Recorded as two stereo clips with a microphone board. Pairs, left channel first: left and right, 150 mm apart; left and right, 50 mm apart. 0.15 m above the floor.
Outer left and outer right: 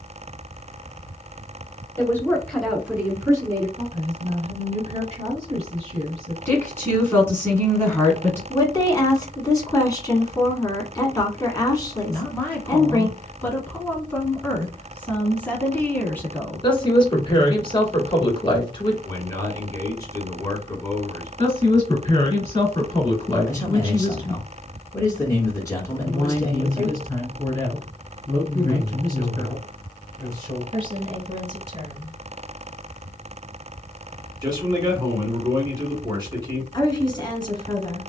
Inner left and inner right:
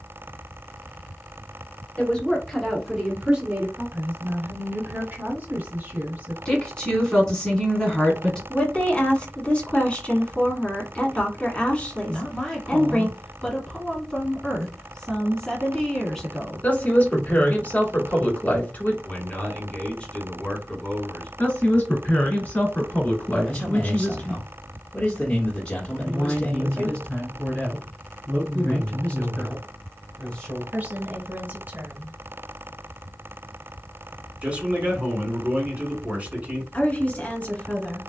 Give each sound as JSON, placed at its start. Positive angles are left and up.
{"t": 2.0, "sound": "a woman speaking", "side_deg": 20, "distance_m": 1.5}
{"t": 3.8, "sound": "a woman speaking", "side_deg": -45, "distance_m": 1.8}
{"t": 6.5, "sound": "a woman speaking", "side_deg": 15, "distance_m": 1.5}
{"t": 8.5, "sound": "a woman speaking", "side_deg": 25, "distance_m": 1.1}
{"t": 12.1, "sound": "a woman speaking", "side_deg": 15, "distance_m": 1.2}
{"t": 16.6, "sound": "a woman speaking", "side_deg": 35, "distance_m": 1.2}
{"t": 19.1, "sound": "a man speaking", "side_deg": 25, "distance_m": 1.1}
{"t": 21.4, "sound": "a woman speaking", "side_deg": 30, "distance_m": 1.9}
{"t": 23.5, "sound": "a man speaking", "side_deg": 20, "distance_m": 1.1}
{"t": 26.0, "sound": "a man speaking", "side_deg": 25, "distance_m": 1.9}
{"t": 28.5, "sound": "a man speaking", "side_deg": 20, "distance_m": 1.7}
{"t": 30.7, "sound": "a woman speaking", "side_deg": -35, "distance_m": 2.0}
{"t": 34.4, "sound": "a man speaking", "side_deg": -30, "distance_m": 1.4}
{"t": 36.7, "sound": "a woman speaking", "side_deg": 30, "distance_m": 1.3}